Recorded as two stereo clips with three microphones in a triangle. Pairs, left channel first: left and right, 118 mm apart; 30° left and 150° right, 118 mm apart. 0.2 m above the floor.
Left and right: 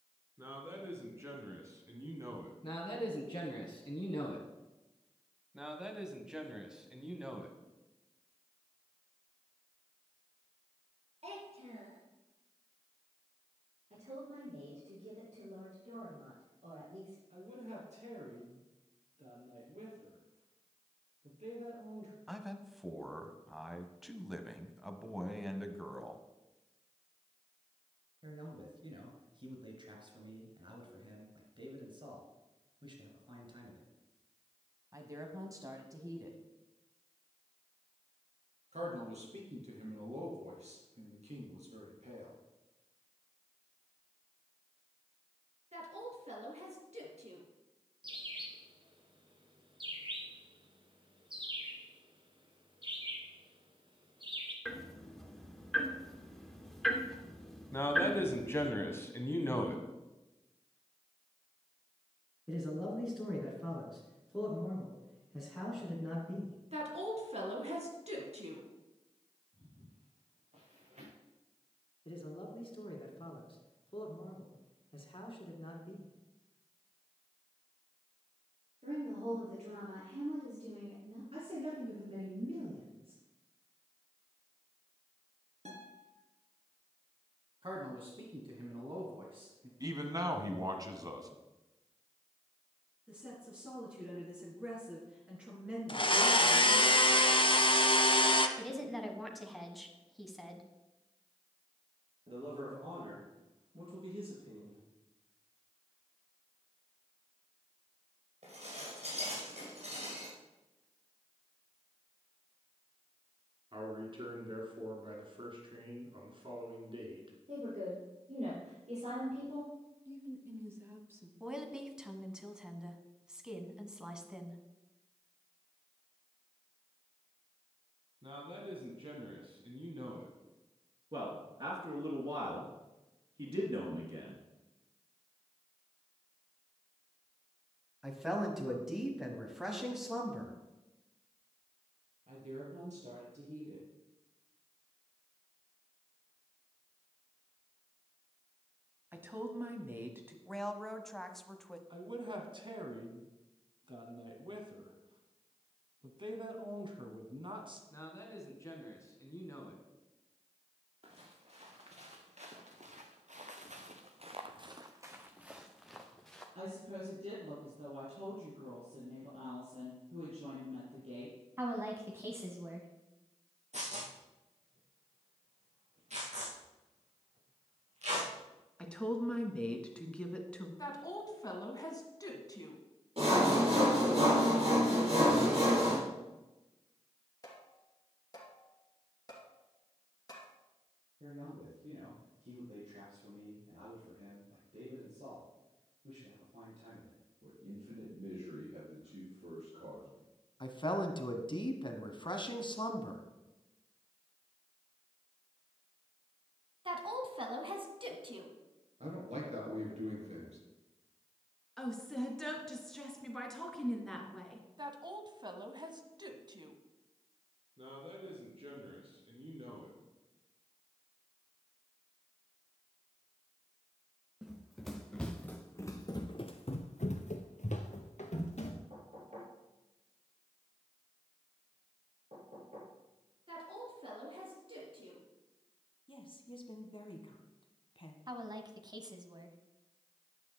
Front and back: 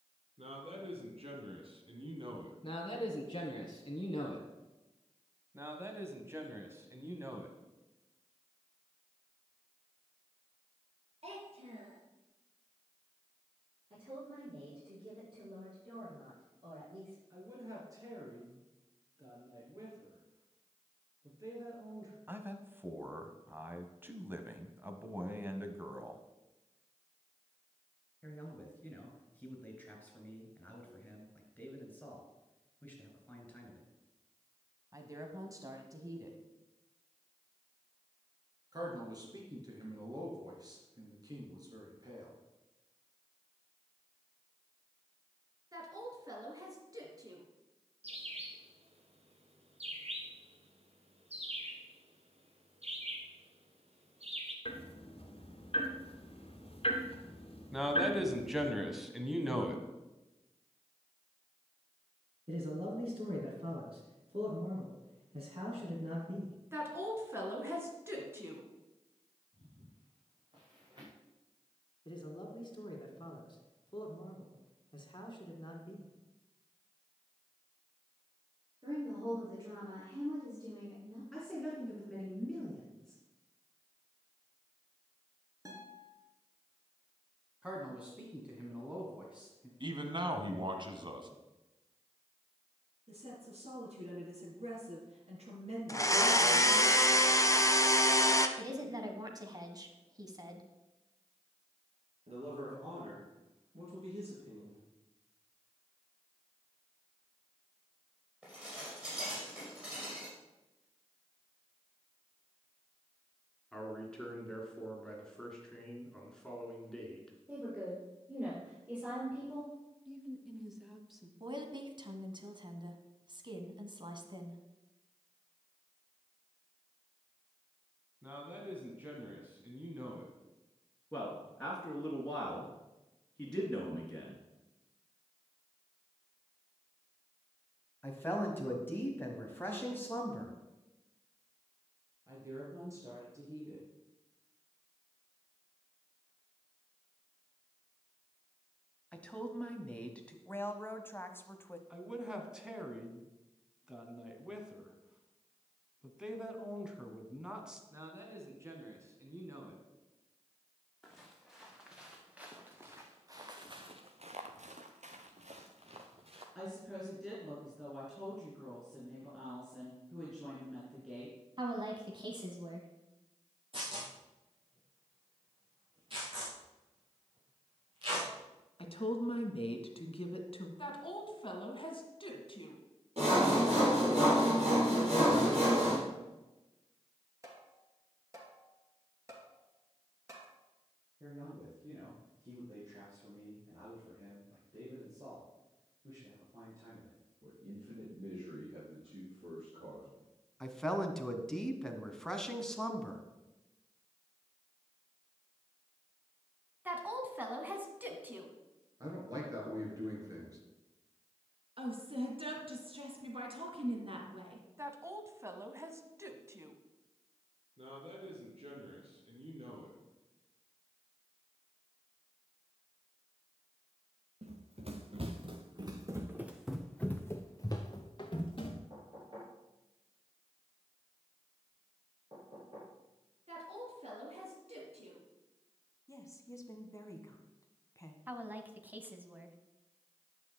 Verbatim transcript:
Now that isn't generous, and you know it. Now that isn't generous, and you know it. Now that isn't generous, and you know it. Enter. I told my maid to give it to Lord Dorimont, or at least... I would have tarried that night with her, but they that owned her... I've had four, I, two living, a boy and a girl. Carry on with, you know, he would lay traps for me, and I would for him, like David and Saul. We should have a fine time of it. I thereupon started to heed it. Cardinal was speaking to him in a low voice, and the king was very pale. That old fellow has duped you. Now that isn't generous, and you know it. It is a lovely story that follows, full of marvel, as how should it not be? That old fellow has duped you. It is a lovely story that follows, full of marvel, as how should it not be? During the whole of the drama, Hamlet is doing nothing. I say nothing of the many millions. Cardinal was speaking to him in a low voice. Even now he watches us. The sense of solitude under this aggressive and tremendous... It isn't that I want to hedge, he said. The lover of honor, what will be his opinion? Our return, therefore, by the first train on the following date. They were good. You know, the asylum people. Even in his absence. Boil beef tongue until tender, skin and slice thin. Now that isn't generous, and you know it. Well, after a little while, he did know him again. I fell into a deep and refreshing slumber. I thereupon started to heed it. I told my maid to... Railroad tracks were twi... I would have tarried that night with her, but they that owned her would not... Now that isn't generous, and you know it. I suppose it did look as though I told you girls, said Mabel Allison, who had joined him at the gate. How alike the cases were. I told my maid to give it to... That old fellow has duped you. Carry on with, you know, he would lay traps for me, and I would for him, like David and Saul. We should have a fine time of it. What infinite misery have the two first caused me? I fell into a deep and refreshing slumber. That old fellow has duped you. I don't like that way of doing things. Oh, sir, don't distress me by talking in that way. That old fellow has duped you. Now that isn't generous, and you know it. Yes, he has been very kind, Pen. How alike the cases were.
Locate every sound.
0.4 s a man speaking: 155° right, 3 m; by 2.6 s 135° right, 2 m
2.6 s a man speaking: 60° left, 1.6 m
5.5 s a man speaking: 165° right, 1.6 m
11.2 s a child speaking: 120° right, 3.5 m
13.9 s a woman speaking: 105° right, 6.5 m
17.3 s a man speaking: 90° right, 3.5 m
22.3 s a man speaking: 175° right, 1.1 m
28.2 s a man speaking: 45° right, 3 m
34.9 s a woman speaking: 120° right, 1.2 m
38.7 s a man speaking: 95° right, 3.5 m
45.7 s a woman speaking: 95° right, 3.5 m
48.0 s a bird: 130° right, 1.9 m
54.6 s ticking: 5° left, 2 m
57.7 s a man speaking: 125° left, 1.6 m
62.5 s a man speaking: straight behind, 3 m
66.7 s a woman speaking: 80° right, 3.5 m
69.5 s footsteps: 115° right, 5.5 m; by 71.1 s 95° right, 7 m
72.0 s a man speaking: 65° left, 2.5 m
78.8 s a woman speaking: 100° right, 4.5 m
81.3 s a woman speaking: 55° right, 4 m
85.7 s a guitar: 90° right, 3.5 m
87.6 s a man speaking: 75° right, 2 m
89.8 s a man speaking: 130° right, 1.7 m
93.1 s a woman speaking: 165° right, 3 m
95.9 s a blender: 80° left, 0.9 m
98.6 s a woman speaking: straight behind, 1.7 m
102.3 s a man speaking: 125° right, 4.5 m
108.4 s dishes clattering: 70° right, 5.5 m
113.7 s a man speaking: 55° right, 3 m
117.5 s a woman speaking: 75° right, 5 m
120.0 s a woman speaking: 65° right, 1.4 m
121.4 s a woman speaking: 170° right, 1.5 m
128.2 s a man speaking: 80° right, 1.8 m
131.1 s a man speaking: 50° right, 2.5 m
138.0 s a man speaking: 10° right, 1.4 m
142.3 s a woman speaking: 85° right, 3.5 m
149.1 s a woman speaking: 40° right, 1.4 m
150.4 s a woman speaking: 10° left, 1.0 m
151.9 s a man speaking: 70° right, 1.8 m
157.9 s a man speaking: 150° left, 2 m
161.0 s footsteps: 60° right, 3 m; by 166.4 s 175° left, 2 m
166.6 s a woman speaking: 65° right, 5 m
171.6 s a woman speaking: 150° right, 1.4 m
173.7 s tearing paper: 110° right, 4.5 m
178.8 s a woman speaking: 10° left, 1.7 m
180.8 s a woman speaking: 45° left, 2 m
183.2 s sawing: 120° right, 6 m
187.4 s tapping: 145° left, 2.5 m
191.2 s a man speaking: 90° right, 4.5 m
197.4 s a man speaking: 115° right, 6 m
200.6 s a man speaking: 115° left, 1.3 m
206.8 s a woman speaking: 80° right, 1.9 m
209.0 s a man speaking: 95° right, 4 m
211.8 s a woman speaking: 175° left, 2.5 m
214.8 s a woman speaking: 100° right, 1.2 m
217.8 s a man speaking: 120° right, 4 m
224.4 s running footsteps: 175° right, 1.9 m; by 228.8 s 70° left, 1.9 m
228.9 s knocking: 100° right, 5 m
233.5 s a woman speaking: 130° right, 4.5 m
236.1 s a woman speaking: 85° left, 1.5 m
238.3 s a woman speaking: 85° right, 1.2 m